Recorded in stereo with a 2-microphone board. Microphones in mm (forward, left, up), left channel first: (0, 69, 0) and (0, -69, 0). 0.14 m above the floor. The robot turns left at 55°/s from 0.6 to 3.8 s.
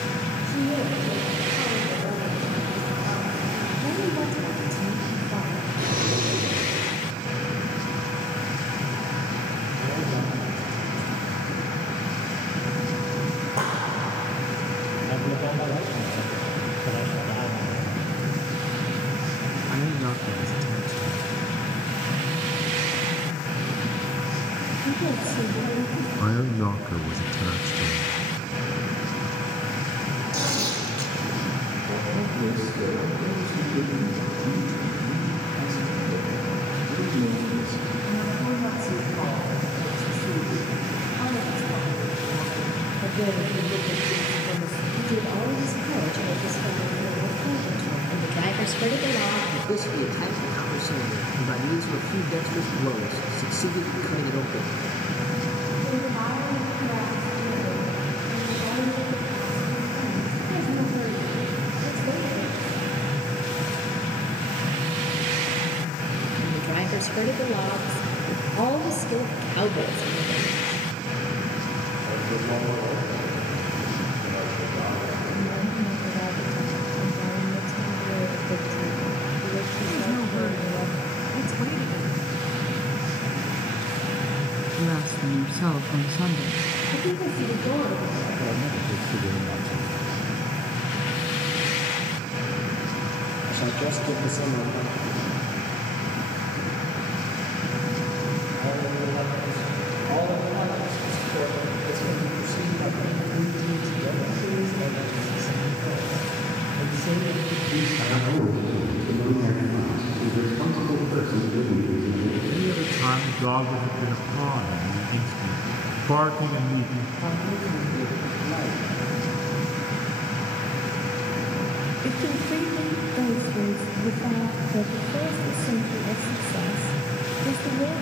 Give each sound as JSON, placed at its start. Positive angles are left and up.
{"t": 0.4, "sound": "a woman speaking", "azimuth_deg": 45, "distance_m": 7.0}
{"t": 3.8, "sound": "a woman speaking", "side_deg": -15, "distance_m": 4.5}
{"t": 5.8, "sound": "snoring", "side_deg": -75, "distance_m": 1.5}
{"t": 9.8, "sound": "a man speaking", "side_deg": -70, "distance_m": 8.0}
{"t": 13.6, "sound": "a clap", "side_deg": -50, "distance_m": 7.0}
{"t": 15.1, "sound": "a man speaking", "side_deg": 60, "distance_m": 4.0}
{"t": 19.7, "sound": "a man speaking", "side_deg": -25, "distance_m": 1.2}
{"t": 24.8, "sound": "a woman speaking", "side_deg": 70, "distance_m": 4.0}
{"t": 26.2, "sound": "a man speaking", "side_deg": 15, "distance_m": 1.1}
{"t": 30.3, "sound": "tearing paper", "side_deg": -25, "distance_m": 4.0}
{"t": 31.9, "sound": "a man speaking", "side_deg": -60, "distance_m": 7.0}
{"t": 38.0, "sound": "a woman speaking", "side_deg": 20, "distance_m": 8.0}
{"t": 43.0, "sound": "a woman speaking", "side_deg": 5, "distance_m": 4.5}
{"t": 45.0, "sound": "a woman speaking", "side_deg": -45, "distance_m": 4.5}
{"t": 48.1, "sound": "a woman speaking", "side_deg": 65, "distance_m": 3.5}
{"t": 49.5, "sound": "a man speaking", "side_deg": 20, "distance_m": 1.7}
{"t": 55.8, "sound": "a woman speaking", "side_deg": -35, "distance_m": 8.5}
{"t": 60.5, "sound": "a woman speaking", "side_deg": -70, "distance_m": 6.5}
{"t": 66.4, "sound": "a woman speaking", "side_deg": 55, "distance_m": 2.0}
{"t": 72.1, "sound": "a man speaking", "side_deg": -75, "distance_m": 8.0}
{"t": 75.3, "sound": "a woman speaking", "side_deg": 25, "distance_m": 3.0}
{"t": 79.9, "sound": "a woman speaking", "side_deg": 20, "distance_m": 1.2}
{"t": 84.8, "sound": "a woman speaking", "side_deg": -10, "distance_m": 1.0}
{"t": 86.9, "sound": "a woman speaking", "side_deg": 55, "distance_m": 2.5}
{"t": 88.4, "sound": "a man speaking", "side_deg": -35, "distance_m": 2.5}
{"t": 93.5, "sound": "a man speaking", "side_deg": 70, "distance_m": 5.5}
{"t": 98.6, "sound": "a man speaking", "side_deg": -65, "distance_m": 8.5}
{"t": 103.3, "sound": "a man speaking", "side_deg": -55, "distance_m": 7.0}
{"t": 107.7, "sound": "a man speaking", "side_deg": -80, "distance_m": 7.0}
{"t": 112.5, "sound": "a man speaking", "side_deg": -25, "distance_m": 1.6}
{"t": 117.2, "sound": "a woman speaking", "side_deg": 20, "distance_m": 6.0}
{"t": 122.0, "sound": "a woman speaking", "side_deg": 10, "distance_m": 3.0}